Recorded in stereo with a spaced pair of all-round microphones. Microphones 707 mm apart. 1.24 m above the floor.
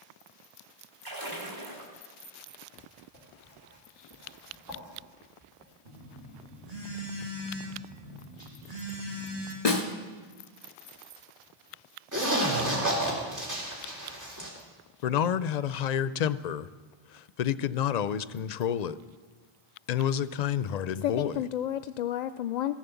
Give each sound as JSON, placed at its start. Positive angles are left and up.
{"t": 1.0, "sound": "a splash", "side_deg": -30, "distance_m": 3.0}
{"t": 2.8, "sound": "writing", "side_deg": -35, "distance_m": 3.0}
{"t": 5.8, "sound": "a phone buzzing", "side_deg": -65, "distance_m": 3.0}
{"t": 9.7, "sound": "a snare drum", "side_deg": 55, "distance_m": 1.3}
{"t": 12.1, "sound": "a zipper", "side_deg": -25, "distance_m": 2.5}
{"t": 15.0, "sound": "a man speaking", "side_deg": 70, "distance_m": 0.5}
{"t": 20.9, "sound": "a woman speaking", "side_deg": 80, "distance_m": 0.5}